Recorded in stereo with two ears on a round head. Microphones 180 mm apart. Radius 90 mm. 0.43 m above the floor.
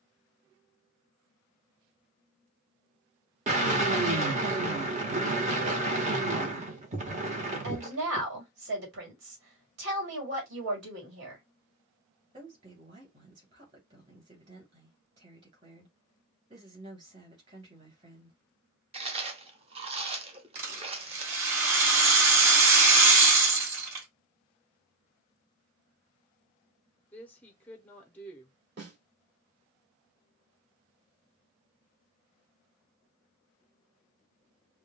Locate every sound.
3.5 s a drill: 35° right (ahead or behind), 1.2 m
7.6 s a woman speaking: 60° right (ahead or behind), 2.5 m
12.3 s a woman speaking: 30° right (ahead or behind), 2.5 m
18.9 s chewing: 30° right (ahead or behind), 0.8 m
20.6 s a rattle: 50° right (ahead or behind), 3 m
27.1 s a woman speaking: 10° left (ahead or behind), 0.8 m
28.8 s a snare drum: 60° right (ahead or behind), 2.5 m